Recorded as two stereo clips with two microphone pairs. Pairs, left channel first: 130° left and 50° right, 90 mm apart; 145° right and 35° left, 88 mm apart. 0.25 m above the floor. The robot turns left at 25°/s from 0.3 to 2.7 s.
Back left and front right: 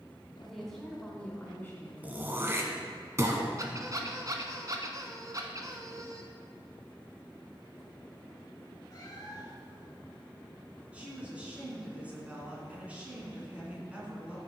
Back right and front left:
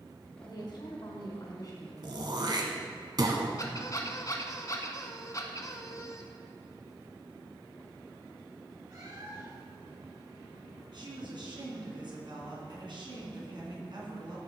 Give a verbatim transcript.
She was ashamed of Isabella and ashamed of having ever loved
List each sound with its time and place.
0.4 s a woman speaking: 130° right, 2 m; by 1.9 s 170° right, 2 m
2.0 s throat clearing: 20° left, 1.0 m; by 3.4 s 5° left, 1.0 m
3.6 s a squeak: 100° right, 0.9 m
8.9 s a cat meowing: 85° left, 1.8 m
10.9 s a woman speaking: 20° left, 2.5 m